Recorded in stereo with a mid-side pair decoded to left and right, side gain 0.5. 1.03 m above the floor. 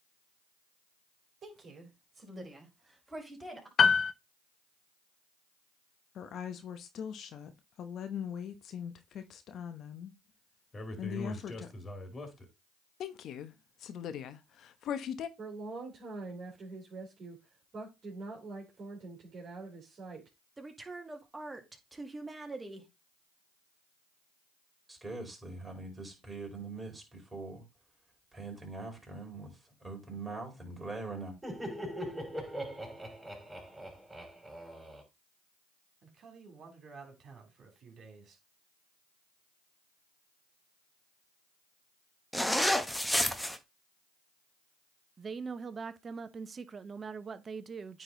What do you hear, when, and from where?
1.4 s a woman speaking: 45° right, 3.5 m; by 3.7 s 10° right, 4.5 m
3.8 s a piano: 50° left, 0.6 m
6.2 s a woman speaking: 60° left, 0.9 m
10.7 s a man speaking: 30° left, 2.5 m
13.0 s a woman speaking: 60° left, 1.1 m
15.4 s a woman speaking: 45° right, 3 m
20.6 s a woman speaking: 20° right, 1.9 m
24.9 s a man speaking: 15° right, 4.5 m
31.4 s laughter: 10° right, 4.5 m
36.0 s a man speaking: 50° right, 3.5 m
42.3 s a zipper: 5° left, 1.2 m
45.2 s a woman speaking: 35° right, 0.8 m